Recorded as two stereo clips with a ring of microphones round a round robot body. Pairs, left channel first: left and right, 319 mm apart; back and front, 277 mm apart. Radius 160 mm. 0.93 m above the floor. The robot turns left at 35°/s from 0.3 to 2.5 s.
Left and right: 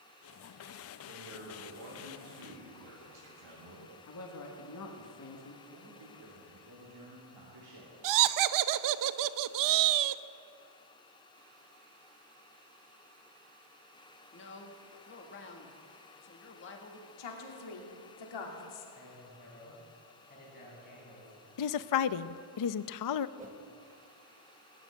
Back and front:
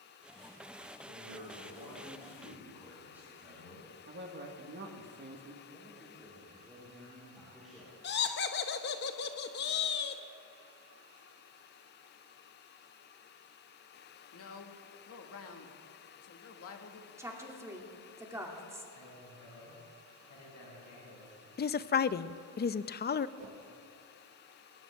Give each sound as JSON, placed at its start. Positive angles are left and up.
{"t": 1.1, "sound": "a man speaking", "azimuth_deg": -35, "distance_m": 6.0}
{"t": 4.1, "sound": "a woman speaking", "azimuth_deg": 50, "distance_m": 1.5}
{"t": 5.7, "sound": "a man speaking", "azimuth_deg": -90, "distance_m": 3.0}
{"t": 8.0, "sound": "laughter", "azimuth_deg": -120, "distance_m": 0.6}
{"t": 14.3, "sound": "a woman speaking", "azimuth_deg": 145, "distance_m": 1.7}
{"t": 17.2, "sound": "a woman speaking", "azimuth_deg": 80, "distance_m": 2.5}
{"t": 18.9, "sound": "a man speaking", "azimuth_deg": 155, "distance_m": 6.5}
{"t": 21.6, "sound": "a woman speaking", "azimuth_deg": 120, "distance_m": 0.6}
{"t": 23.4, "sound": "a whoosh", "azimuth_deg": -25, "distance_m": 1.5}